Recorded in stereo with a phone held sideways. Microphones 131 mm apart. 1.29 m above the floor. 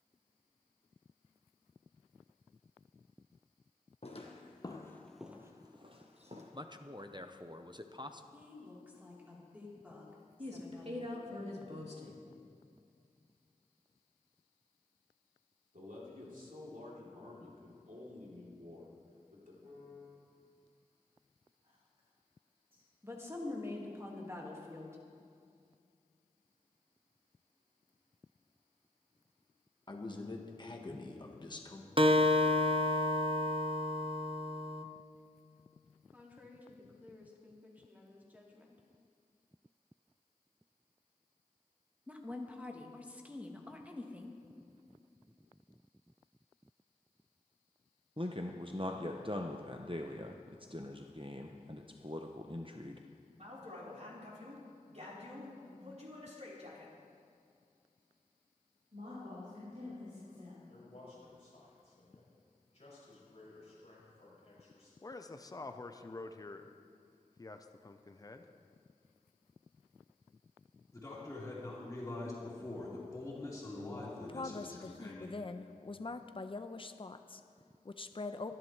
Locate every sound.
4.0 s footsteps: 50° left (ahead or behind), 2 m; by 6.4 s 55° right (ahead or behind), 2 m
6.5 s a man speaking: 30° right (ahead or behind), 0.7 m
8.3 s a woman speaking: 10° right (ahead or behind), 3.5 m
10.4 s a woman speaking: 50° right (ahead or behind), 3 m
15.7 s a man speaking: 75° right (ahead or behind), 3 m
19.6 s a piano: 50° right (ahead or behind), 4.5 m
21.6 s whispering: 40° right (ahead or behind), 1.5 m
23.0 s a woman speaking: 20° right (ahead or behind), 1.8 m
29.9 s a man speaking: 30° left (ahead or behind), 1.2 m
32.0 s a guitar: 40° right (ahead or behind), 0.6 m
36.1 s a woman speaking: 10° right (ahead or behind), 2 m
42.1 s a woman speaking: 10° right (ahead or behind), 1.1 m
48.2 s a man speaking: 40° right (ahead or behind), 0.6 m
53.4 s a woman speaking: 55° right (ahead or behind), 4 m
58.9 s a woman speaking: 85° right, 4.5 m
60.7 s a man speaking: 50° left (ahead or behind), 6 m
65.0 s a man speaking: 25° left (ahead or behind), 0.6 m
70.9 s a man speaking: 20° left (ahead or behind), 3 m
74.3 s a woman speaking: 40° left (ahead or behind), 0.5 m